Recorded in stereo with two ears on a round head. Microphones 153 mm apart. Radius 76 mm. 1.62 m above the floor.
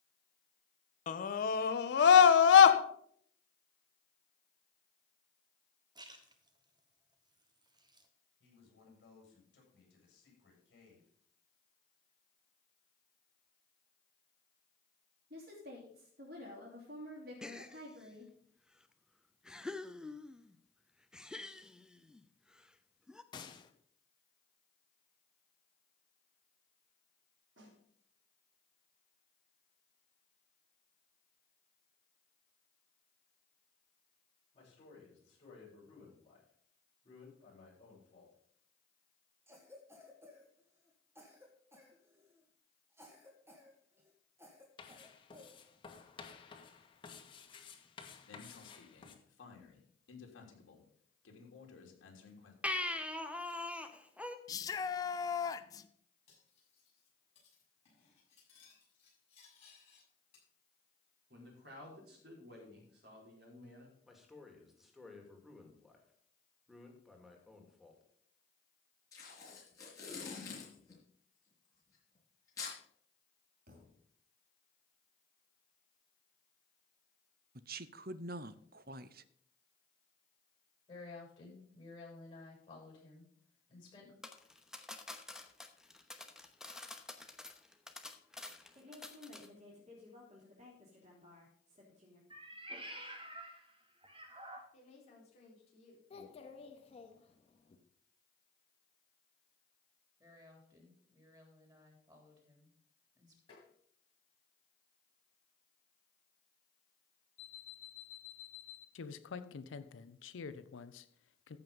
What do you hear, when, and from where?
1.1 s a scream: 45° left (ahead or behind), 1.1 m; by 2.8 s 75° left (ahead or behind), 1.1 m
6.0 s a splash: 25° right (ahead or behind), 1.1 m
8.4 s a man speaking: 65° left (ahead or behind), 7 m
15.3 s a woman speaking: 70° right (ahead or behind), 3.5 m
17.4 s a gasp: 5° right (ahead or behind), 0.5 m
23.3 s a gunshot: 25° left (ahead or behind), 1.0 m
27.6 s a snare drum: 80° right, 3 m
34.5 s a man speaking: 35° left (ahead or behind), 7.5 m
39.5 s a cough: 15° right (ahead or behind), 1.7 m
44.8 s writing: 30° left (ahead or behind), 1.6 m
48.3 s a man speaking: 85° left, 3 m
52.6 s a baby crying: 10° right (ahead or behind), 0.8 m
54.5 s a shout: 20° left (ahead or behind), 0.8 m
56.3 s cutlery clinking: 35° left (ahead or behind), 7 m
61.3 s a man speaking: 65° right (ahead or behind), 4.5 m
64.0 s a man speaking: centre (ahead or behind), 2.5 m
69.1 s tape being pulled: 20° left (ahead or behind), 4.5 m
73.7 s a thud: 60° right (ahead or behind), 2.5 m
77.5 s a woman speaking: 55° right (ahead or behind), 0.6 m
80.9 s a woman speaking: 30° left (ahead or behind), 7.5 m
84.2 s a dropped coin: 5° right (ahead or behind), 1.0 m
88.8 s a woman speaking: 40° right (ahead or behind), 3.5 m
92.3 s a cat meowing: 30° right (ahead or behind), 1.4 m
94.7 s a woman speaking: 40° left (ahead or behind), 4.5 m
96.1 s a child speaking: 35° left (ahead or behind), 1.1 m
100.2 s a woman speaking: 20° right (ahead or behind), 3.5 m
103.5 s tapping: 30° left (ahead or behind), 8 m
107.4 s an alarm clock: 75° left (ahead or behind), 3.5 m
109.0 s a man speaking: 85° left, 1.0 m